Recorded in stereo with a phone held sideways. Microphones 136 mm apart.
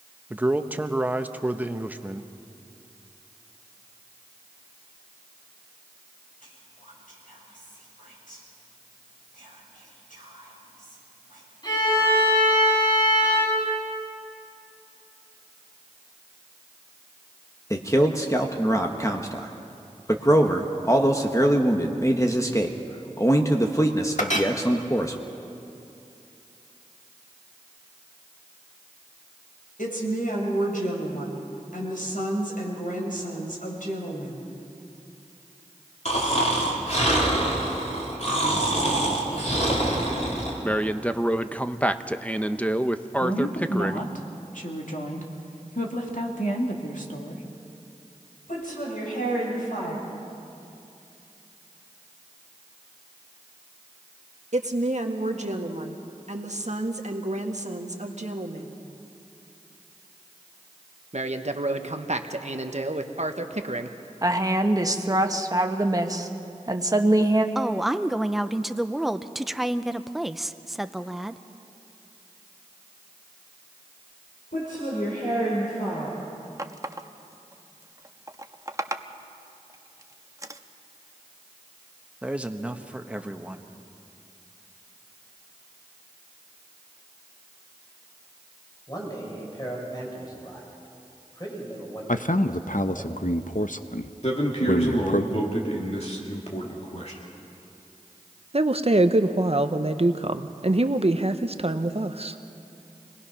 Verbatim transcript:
The girl turned her eyes toward the Englishman. They killed Scalp and robbed Comstock, but Grover, although severely wounded, made his escape, owing to the fleetness of the excellent horseman. Its men were gentlemen, and the sons and grandsons of gentlemen. Marion Devereux had come back to Annandale with Arthur no, Pickering. Not, she rejoined. You have left out the end of your story. Put some of your hair in the fire. Its men were gentlemen, and the sons and grandsons of gentlemen. Marion Devereux had come back to Annandale with Arthur Pickering. A hand is thrust out of the mist, and suddenly hand... Oh, I'm going out into the world to try and get a place, said the lad. Put some of your hair in the fire. There's enough for everyone. One day, a pair of managers arrived. Pretty little one. I found the Palace of Green Porcelain. Seven peers alone voted in this important question. They will stay a good while when they do come, and he will be half his time with us.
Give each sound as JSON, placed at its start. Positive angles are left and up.
{"t": 0.3, "sound": "a man speaking", "side_deg": -15, "distance_m": 0.9}
{"t": 6.4, "sound": "whispering", "side_deg": 80, "distance_m": 7.0}
{"t": 11.6, "sound": "a violin", "side_deg": 35, "distance_m": 5.5}
{"t": 17.7, "sound": "a man speaking", "side_deg": 25, "distance_m": 1.1}
{"t": 24.2, "sound": "a clink", "side_deg": 65, "distance_m": 1.3}
{"t": 29.8, "sound": "a woman speaking", "side_deg": 80, "distance_m": 4.5}
{"t": 36.0, "sound": "snoring", "side_deg": 55, "distance_m": 3.0}
{"t": 40.6, "sound": "a man speaking", "side_deg": 10, "distance_m": 0.7}
{"t": 43.2, "sound": "a woman speaking", "side_deg": 70, "distance_m": 2.5}
{"t": 48.5, "sound": "a woman speaking", "side_deg": 80, "distance_m": 6.5}
{"t": 54.5, "sound": "a woman speaking", "side_deg": -60, "distance_m": 1.7}
{"t": 61.1, "sound": "a man speaking", "side_deg": -55, "distance_m": 1.1}
{"t": 64.2, "sound": "a woman speaking", "side_deg": -25, "distance_m": 1.1}
{"t": 67.5, "sound": "a woman speaking", "side_deg": 0, "distance_m": 0.5}
{"t": 74.5, "sound": "a woman speaking", "side_deg": 80, "distance_m": 4.5}
{"t": 76.6, "sound": "a running tap", "side_deg": -25, "distance_m": 0.7}
{"t": 82.2, "sound": "a man speaking", "side_deg": -10, "distance_m": 1.0}
{"t": 88.9, "sound": "a man speaking", "side_deg": 30, "distance_m": 4.5}
{"t": 92.1, "sound": "a man speaking", "side_deg": 75, "distance_m": 0.6}
{"t": 94.2, "sound": "a man speaking", "side_deg": 50, "distance_m": 2.5}
{"t": 98.5, "sound": "a woman speaking", "side_deg": -50, "distance_m": 0.9}